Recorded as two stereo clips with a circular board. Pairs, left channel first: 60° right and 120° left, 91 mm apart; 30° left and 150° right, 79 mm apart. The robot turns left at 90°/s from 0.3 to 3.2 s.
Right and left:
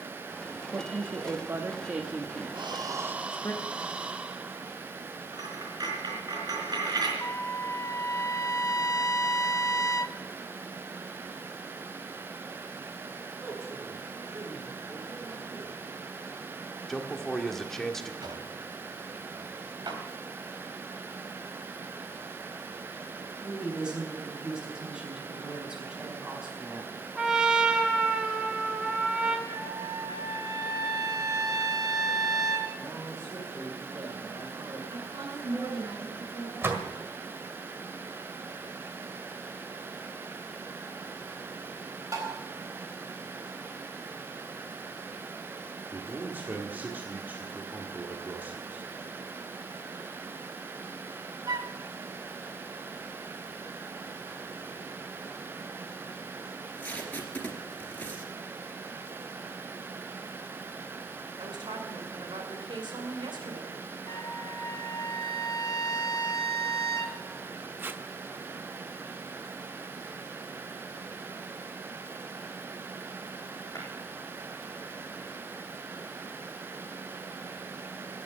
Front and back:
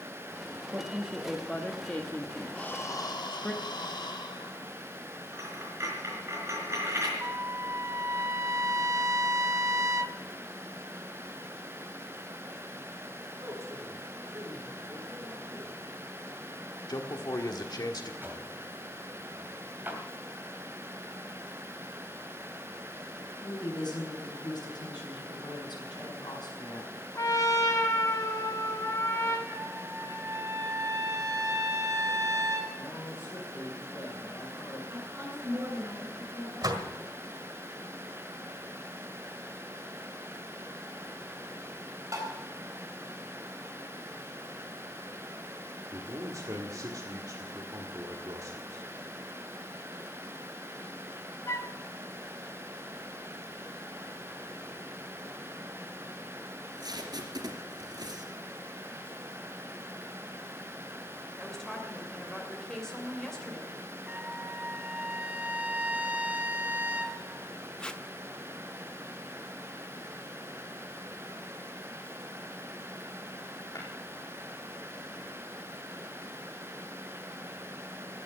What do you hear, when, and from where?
0.7 s a woman speaking: 175° right, 1.1 m; by 3.5 s 40° right, 1.1 m
2.5 s breathing: 105° left, 0.6 m; by 4.7 s 45° left, 0.6 m
5.3 s a dropped coin: 160° left, 4.5 m
7.2 s a trumpet: 105° right, 0.7 m
13.4 s a man speaking: 165° left, 9 m
16.9 s a man speaking: 25° left, 1.4 m
18.2 s a drawer: 145° left, 2.5 m
23.4 s a woman speaking: 40° left, 4.5 m
27.1 s a trumpet: 40° left, 1.8 m
29.5 s a trumpet: 165° left, 3 m
32.8 s a man speaking: 70° left, 2.5 m
34.9 s a woman speaking: 150° left, 9 m
36.6 s a door slam: 175° right, 1.7 m
42.1 s tapping: 170° left, 3.5 m
45.9 s a man speaking: 175° right, 1.7 m
51.5 s a flute: 80° left, 0.6 m
56.5 s tape being pulled: 130° right, 2.5 m
61.4 s a woman speaking: 115° left, 3 m
64.1 s a trumpet: 85° right, 1.7 m
67.8 s tape being pulled: 95° left, 0.7 m
73.8 s tapping: 5° right, 4.5 m